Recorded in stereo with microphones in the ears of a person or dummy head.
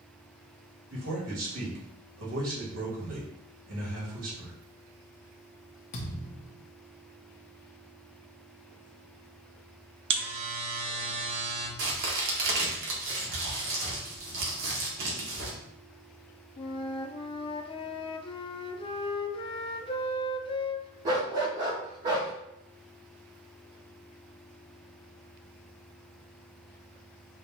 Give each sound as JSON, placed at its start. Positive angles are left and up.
{"t": 0.9, "sound": "a man speaking", "side_deg": -80, "distance_m": 2.5}
{"t": 5.9, "sound": "a thud", "side_deg": 35, "distance_m": 0.8}
{"t": 10.1, "sound": "a buzzer", "side_deg": -35, "distance_m": 0.9}
{"t": 11.8, "sound": "a crack", "side_deg": -60, "distance_m": 1.4}
{"t": 16.6, "sound": "a flute", "side_deg": 25, "distance_m": 0.5}
{"t": 21.1, "sound": "a dog barking", "side_deg": -20, "distance_m": 0.8}